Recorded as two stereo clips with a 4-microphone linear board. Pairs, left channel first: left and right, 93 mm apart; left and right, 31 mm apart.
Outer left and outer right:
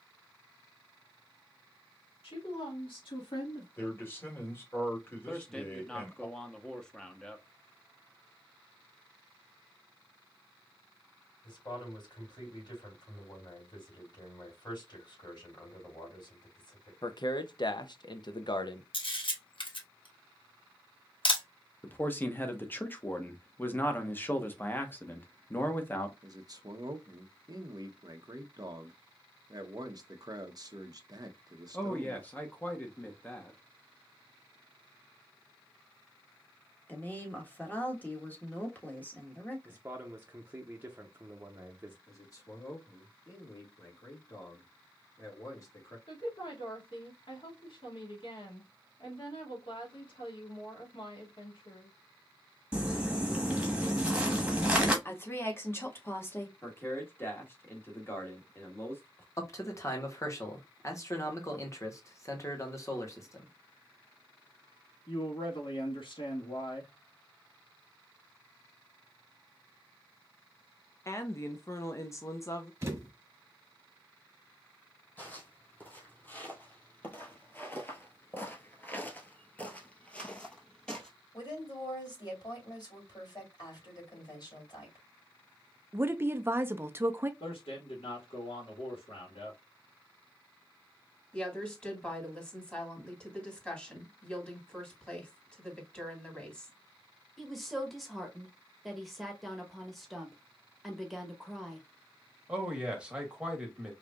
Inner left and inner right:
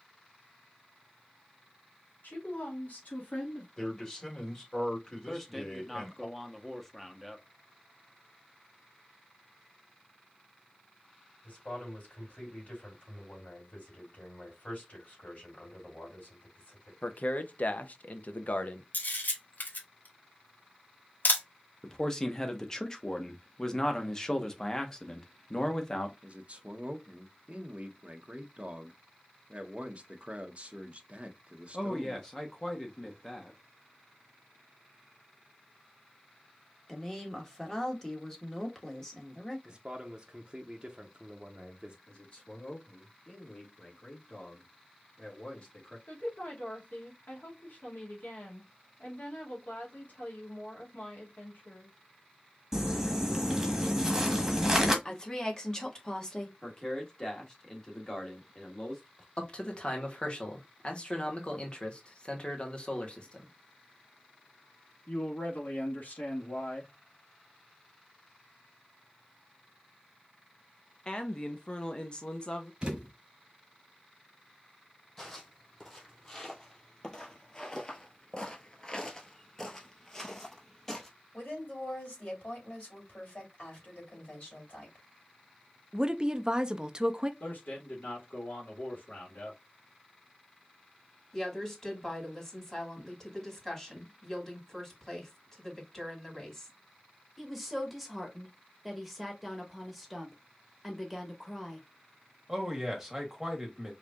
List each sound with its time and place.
2.2 s a woman speaking: 80° left, 1.8 m; by 3.7 s 50° left (ahead or behind), 1.5 m
3.8 s a man speaking: 25° left (ahead or behind), 2 m
5.3 s a man speaking: 5° left (ahead or behind), 0.8 m
11.4 s a man speaking: 50° left (ahead or behind), 3 m
17.0 s a man speaking: 55° left (ahead or behind), 0.6 m
18.9 s a camera shutter: 65° left (ahead or behind), 1.2 m
21.8 s a man speaking: 20° left (ahead or behind), 0.8 m
26.2 s a man speaking: 40° right (ahead or behind), 0.8 m
31.7 s a man speaking: 15° left (ahead or behind), 0.7 m
36.9 s a woman speaking: 20° left (ahead or behind), 1.3 m
39.6 s a man speaking: 20° right (ahead or behind), 0.6 m
42.1 s a man speaking: 40° left (ahead or behind), 2 m
46.1 s a woman speaking: 65° left (ahead or behind), 2 m
52.7 s crumpling: 10° right (ahead or behind), 1.1 m
55.0 s a woman speaking: 25° left (ahead or behind), 1.2 m
56.6 s a man speaking: 25° left (ahead or behind), 1.4 m
59.4 s a man speaking: 35° left (ahead or behind), 1.2 m
65.1 s a man speaking: 65° left (ahead or behind), 1.5 m
71.0 s a woman speaking: 30° left (ahead or behind), 0.5 m
72.8 s a thud: 30° right (ahead or behind), 1.5 m
75.2 s footsteps: 15° left (ahead or behind), 2 m; by 81.1 s 10° left (ahead or behind), 1.6 m
81.3 s a woman speaking: 45° left (ahead or behind), 3 m
85.9 s a woman speaking: 25° right (ahead or behind), 0.5 m
87.4 s a man speaking: 70° left (ahead or behind), 1.7 m
91.3 s a woman speaking: 15° left (ahead or behind), 1.9 m
97.4 s a woman speaking: centre (ahead or behind), 1.1 m
102.5 s a man speaking: 10° right (ahead or behind), 1.5 m